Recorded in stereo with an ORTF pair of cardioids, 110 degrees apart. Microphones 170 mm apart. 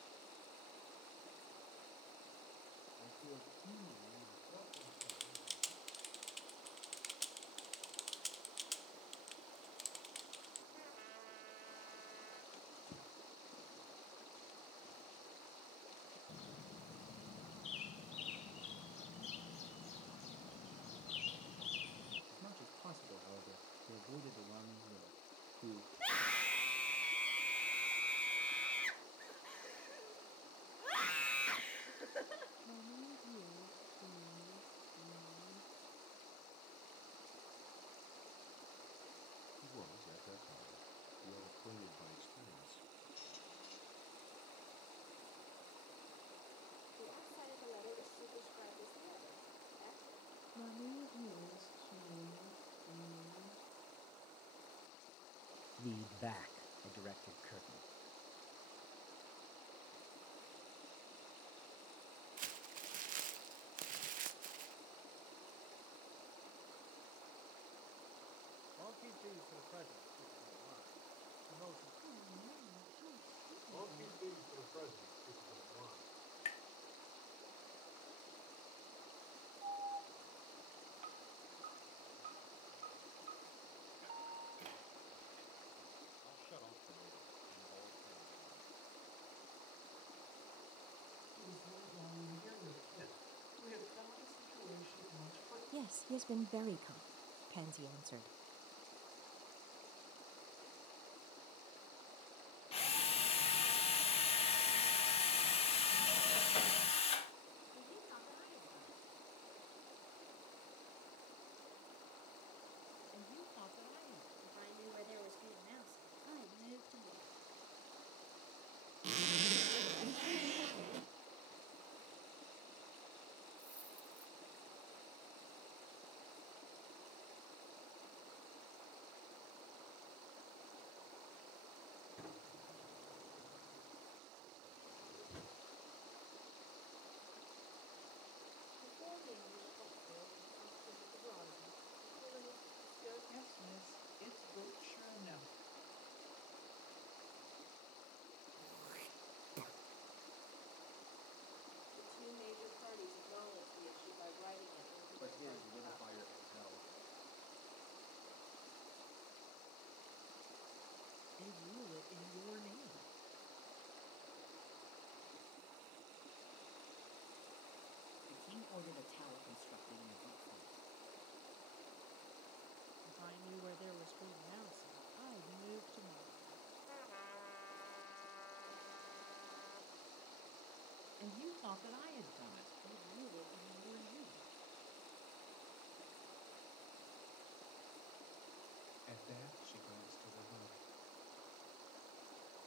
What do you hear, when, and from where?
3.0 s a man speaking: 25° left, 1.8 m; by 5.7 s 65° left, 3.5 m
4.7 s typing on a keyboard: straight ahead, 0.5 m
10.7 s a trumpet: 65° right, 2 m
12.5 s a drawer: 45° left, 1.7 m
16.3 s a bird: 45° left, 0.7 m
22.3 s a man speaking: 40° right, 1.3 m
25.9 s a scream: 5° left, 2 m
32.6 s a woman speaking: 30° left, 0.6 m
39.6 s a man speaking: 35° left, 1.2 m
43.2 s a squeak: 40° left, 4.5 m
47.0 s a woman speaking: 40° left, 5.5 m
50.5 s a woman speaking: 25° left, 2.5 m
55.8 s a man speaking: 15° left, 0.6 m
62.4 s crumpling: 60° right, 1.1 m
68.8 s a man speaking: 15° right, 1.4 m
72.0 s a woman speaking: 50° right, 3 m
73.7 s a man speaking: 5° left, 6 m
76.5 s tapping: 45° left, 1.1 m
79.6 s an alarm: 50° right, 1.9 m
86.2 s a man speaking: 45° left, 1.5 m
91.4 s a woman speaking: straight ahead, 6 m
95.7 s a woman speaking: 30° right, 0.6 m
102.7 s a drill: 40° left, 1.7 m
107.7 s a woman speaking: 60° left, 5.5 m
113.1 s a woman speaking: 55° left, 1.2 m
114.4 s a woman speaking: 50° right, 3 m
119.0 s a zipper: 45° right, 0.7 m
123.6 s a dropped coin: 10° right, 2.5 m
132.2 s a sliding door: 5° right, 4.5 m
138.8 s a woman speaking: 10° left, 5.5 m
143.3 s a woman speaking: 55° left, 3.5 m
148.6 s throat clearing: 70° right, 1.1 m
152.0 s a woman speaking: 60° left, 4 m
155.2 s a man speaking: 25° left, 2.5 m
161.4 s a man speaking: straight ahead, 1.8 m
168.3 s a man speaking: 50° left, 2 m
173.1 s a woman speaking: 40° right, 0.6 m
176.9 s a trumpet: 15° left, 2 m
181.2 s a woman speaking: 55° right, 1.7 m
182.8 s a man speaking: 50° right, 2.5 m
189.1 s a man speaking: 60° left, 3.5 m